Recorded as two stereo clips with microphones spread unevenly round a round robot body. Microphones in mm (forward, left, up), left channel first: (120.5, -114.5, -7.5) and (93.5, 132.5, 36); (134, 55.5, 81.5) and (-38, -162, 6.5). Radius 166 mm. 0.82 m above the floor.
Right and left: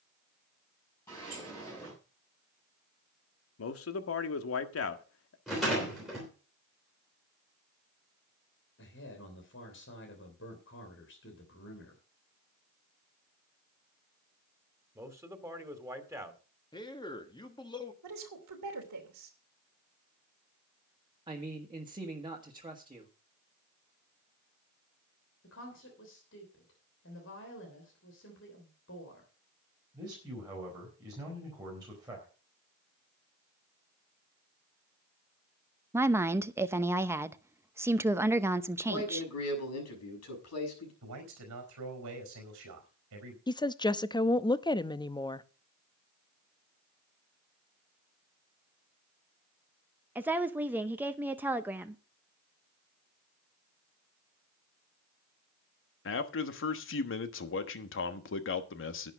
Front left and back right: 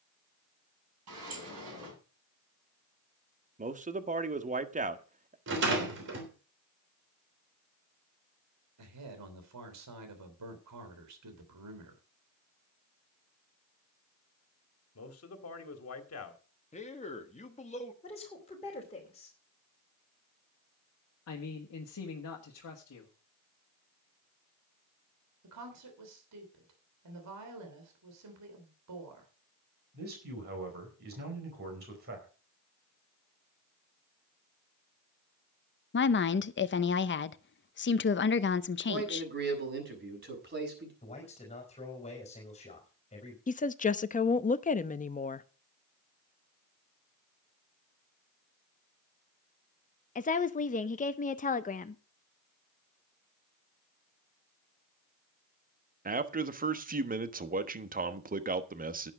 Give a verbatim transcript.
Most of the party was wiped out. Most of the party was wiped out. Here, you below. Let us hope for better things. I mean, in seeming not to trust you. The concert was stupid, and the violinist was simply a bore. This view, however, is not in accordance with fact. My mind, if any I had, seemed to have undergone some change. Quite an agreeable interview took place between... The Whites did not throw away a single shot. Every... He says Jessica won't look at him anymore. As I was leaving, he gave me a telegram. After the first few minutes of watching Tom click out the message,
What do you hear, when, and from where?
1.1 s a sliding door: 165° right, 6.5 m
3.6 s a man speaking: 70° right, 1.4 m
5.5 s a rattle: 170° right, 3 m
8.8 s a man speaking: 135° right, 3 m
14.9 s a man speaking: 15° left, 2.5 m
16.7 s a man speaking: 20° right, 1.5 m
18.0 s a woman speaking: 125° left, 3 m
21.3 s a man speaking: 20° left, 1.7 m
25.4 s a woman speaking: 130° right, 3 m
29.9 s a man speaking: 175° left, 4.5 m
35.9 s a woman speaking: 10° left, 0.8 m
38.9 s a man speaking: 80° right, 6.5 m
41.0 s a man speaking: 125° left, 4.5 m
43.5 s a woman speaking: 15° right, 0.8 m
50.1 s a woman speaking: straight ahead, 0.7 m
56.0 s a man speaking: 85° right, 1.3 m